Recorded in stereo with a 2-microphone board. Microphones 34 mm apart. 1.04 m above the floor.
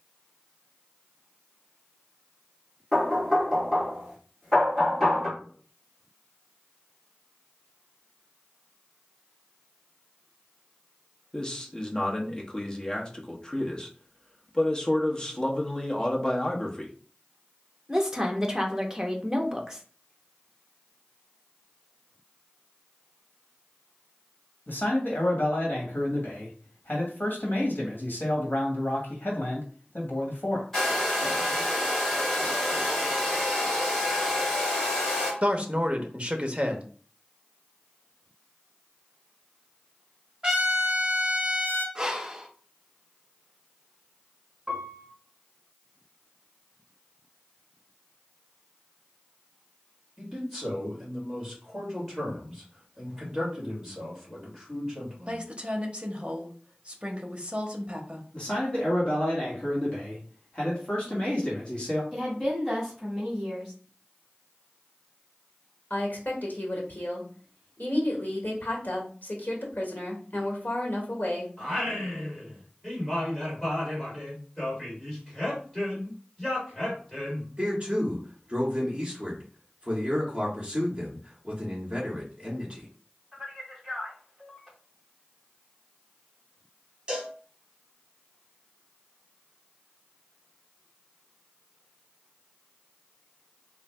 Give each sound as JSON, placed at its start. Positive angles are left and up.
{"t": 2.9, "sound": "knocking", "side_deg": 5, "distance_m": 2.0}
{"t": 11.3, "sound": "a man speaking", "side_deg": 25, "distance_m": 0.9}
{"t": 17.9, "sound": "a woman speaking", "side_deg": -15, "distance_m": 0.8}
{"t": 24.7, "sound": "a man speaking", "side_deg": 65, "distance_m": 1.6}
{"t": 30.7, "sound": "a hair dryer", "side_deg": 10, "distance_m": 2.0}
{"t": 35.4, "sound": "a man speaking", "side_deg": -35, "distance_m": 0.7}
{"t": 40.4, "sound": "a trumpet", "side_deg": -20, "distance_m": 2.0}
{"t": 42.0, "sound": "breathing", "side_deg": -20, "distance_m": 0.5}
{"t": 44.7, "sound": "a piano", "side_deg": -10, "distance_m": 1.9}
{"t": 50.2, "sound": "a man speaking", "side_deg": -5, "distance_m": 2.5}
{"t": 55.3, "sound": "a woman speaking", "side_deg": -35, "distance_m": 0.8}
{"t": 58.3, "sound": "a man speaking", "side_deg": 30, "distance_m": 1.6}
{"t": 62.1, "sound": "a woman speaking", "side_deg": 5, "distance_m": 1.8}
{"t": 65.9, "sound": "a woman speaking", "side_deg": 55, "distance_m": 1.5}
{"t": 71.6, "sound": "singing", "side_deg": 5, "distance_m": 3.0}
{"t": 77.6, "sound": "a man speaking", "side_deg": -30, "distance_m": 2.5}
{"t": 83.3, "sound": "a man speaking", "side_deg": 0, "distance_m": 2.5}
{"t": 87.1, "sound": "a cowbell", "side_deg": -25, "distance_m": 2.0}